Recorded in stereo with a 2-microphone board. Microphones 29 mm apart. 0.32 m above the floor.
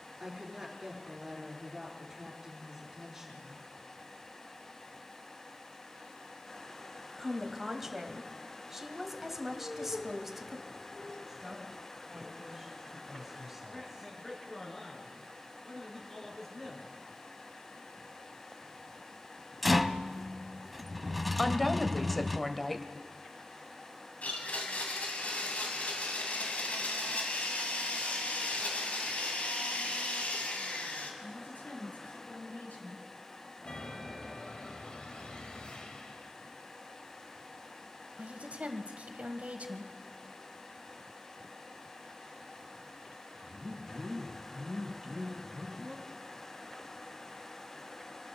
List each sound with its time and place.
0.2 s a woman speaking: 15° right (ahead or behind), 4.5 m
7.2 s a woman speaking: 10° right (ahead or behind), 1.6 m
9.6 s laughter: 25° left (ahead or behind), 4.5 m
11.3 s a woman speaking: 15° right (ahead or behind), 6.5 m
13.7 s a man speaking: 10° left (ahead or behind), 4.5 m
19.6 s a rattle: centre (ahead or behind), 0.7 m
21.4 s a woman speaking: 5° left (ahead or behind), 1.2 m
24.2 s a blender: 55° left (ahead or behind), 2 m
31.2 s a woman speaking: 75° left (ahead or behind), 4.5 m
33.6 s a chime: 35° left (ahead or behind), 1.8 m
38.2 s a woman speaking: 50° right (ahead or behind), 1.4 m
43.4 s a man speaking: 5° right (ahead or behind), 4 m